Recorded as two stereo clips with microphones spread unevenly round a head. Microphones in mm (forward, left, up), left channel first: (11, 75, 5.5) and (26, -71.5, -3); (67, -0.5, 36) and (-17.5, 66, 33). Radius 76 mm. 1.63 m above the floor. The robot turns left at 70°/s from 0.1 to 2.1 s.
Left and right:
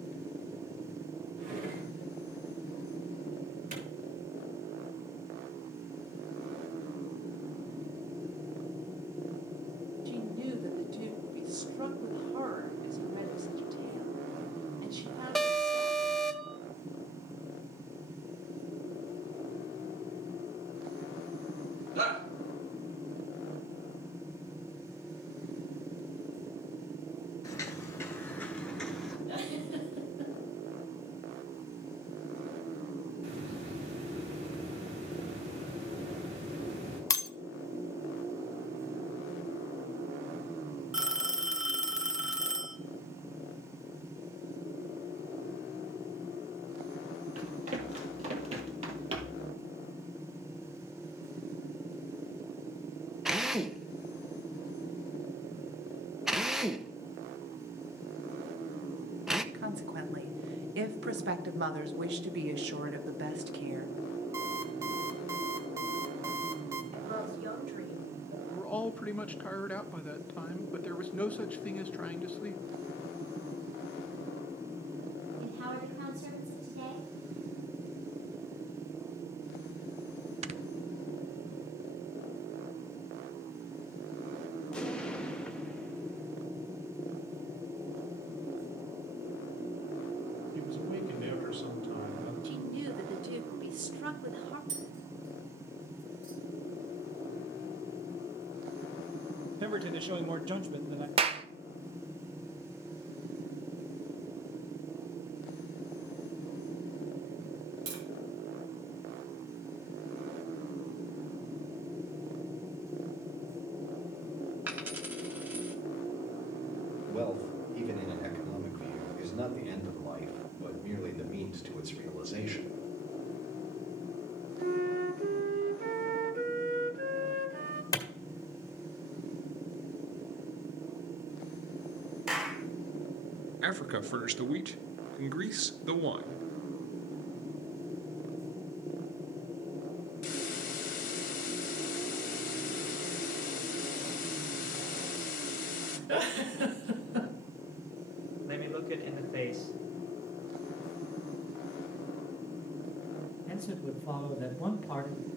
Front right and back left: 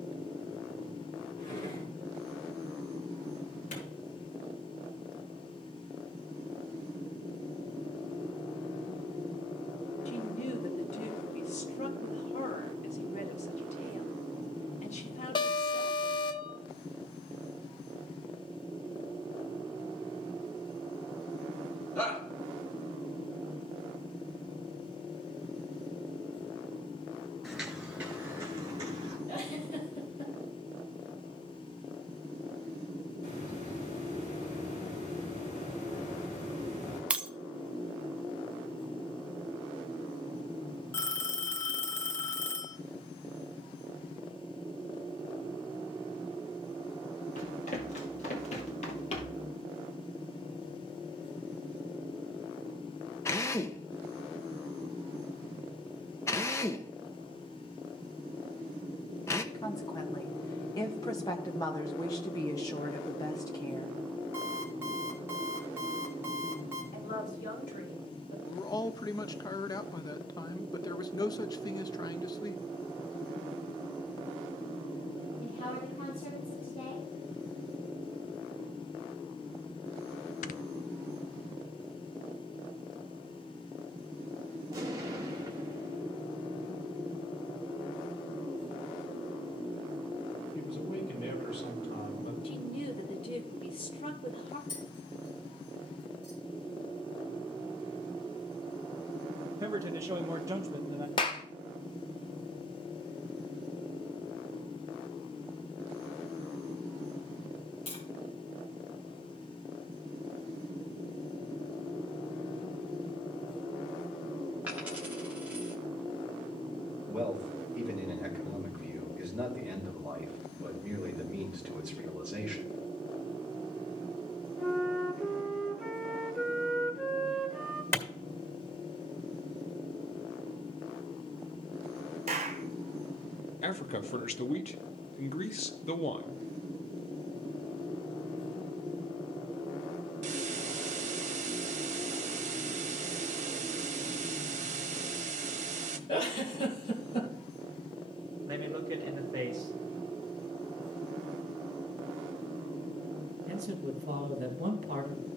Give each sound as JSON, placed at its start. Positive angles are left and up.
{"t": 1.4, "sound": "a drawer", "azimuth_deg": -40, "distance_m": 5.0}
{"t": 3.7, "sound": "a clap", "azimuth_deg": -50, "distance_m": 4.0}
{"t": 10.1, "sound": "a woman speaking", "azimuth_deg": -20, "distance_m": 1.7}
{"t": 15.3, "sound": "an alarm", "azimuth_deg": 10, "distance_m": 1.0}
{"t": 21.9, "sound": "a shout", "azimuth_deg": -115, "distance_m": 4.5}
{"t": 27.4, "sound": "footsteps", "azimuth_deg": 50, "distance_m": 1.9}
{"t": 29.3, "sound": "a giggle", "azimuth_deg": -75, "distance_m": 5.0}
{"t": 33.2, "sound": "a hiss", "azimuth_deg": -75, "distance_m": 4.5}
{"t": 37.1, "sound": "breaking glass", "azimuth_deg": 70, "distance_m": 0.7}
{"t": 40.9, "sound": "a phone ringing", "azimuth_deg": 5, "distance_m": 0.8}
{"t": 47.4, "sound": "running footsteps", "azimuth_deg": -55, "distance_m": 3.0}
{"t": 53.2, "sound": "a drill", "azimuth_deg": 5, "distance_m": 0.7}
{"t": 59.5, "sound": "a woman speaking", "azimuth_deg": -105, "distance_m": 1.2}
{"t": 64.3, "sound": "an alarm clock", "azimuth_deg": -150, "distance_m": 1.0}
{"t": 66.9, "sound": "a woman speaking", "azimuth_deg": -55, "distance_m": 4.5}
{"t": 68.5, "sound": "a man speaking", "azimuth_deg": 15, "distance_m": 0.8}
{"t": 75.4, "sound": "a woman speaking", "azimuth_deg": -95, "distance_m": 3.0}
{"t": 80.4, "sound": "snoring", "azimuth_deg": -35, "distance_m": 0.6}
{"t": 84.7, "sound": "an explosion", "azimuth_deg": 165, "distance_m": 1.0}
{"t": 90.5, "sound": "a man speaking", "azimuth_deg": -95, "distance_m": 5.0}
{"t": 92.4, "sound": "a woman speaking", "azimuth_deg": -90, "distance_m": 1.5}
{"t": 94.7, "sound": "tapping", "azimuth_deg": -95, "distance_m": 5.0}
{"t": 99.6, "sound": "a man speaking", "azimuth_deg": -145, "distance_m": 0.6}
{"t": 101.2, "sound": "a clap", "azimuth_deg": -60, "distance_m": 0.7}
{"t": 107.9, "sound": "tapping", "azimuth_deg": -90, "distance_m": 3.5}
{"t": 114.7, "sound": "a dropped coin", "azimuth_deg": -155, "distance_m": 1.2}
{"t": 117.1, "sound": "a man speaking", "azimuth_deg": -135, "distance_m": 3.0}
{"t": 124.6, "sound": "a flute", "azimuth_deg": -130, "distance_m": 0.7}
{"t": 127.9, "sound": "a clap", "azimuth_deg": 30, "distance_m": 1.9}
{"t": 132.3, "sound": "a clap", "azimuth_deg": -175, "distance_m": 1.0}
{"t": 133.6, "sound": "a man speaking", "azimuth_deg": -85, "distance_m": 0.7}
{"t": 140.2, "sound": "a hiss", "azimuth_deg": 135, "distance_m": 1.1}
{"t": 146.1, "sound": "a giggle", "azimuth_deg": -95, "distance_m": 2.0}
{"t": 148.5, "sound": "a man speaking", "azimuth_deg": -155, "distance_m": 1.6}
{"t": 153.5, "sound": "a man speaking", "azimuth_deg": 175, "distance_m": 2.5}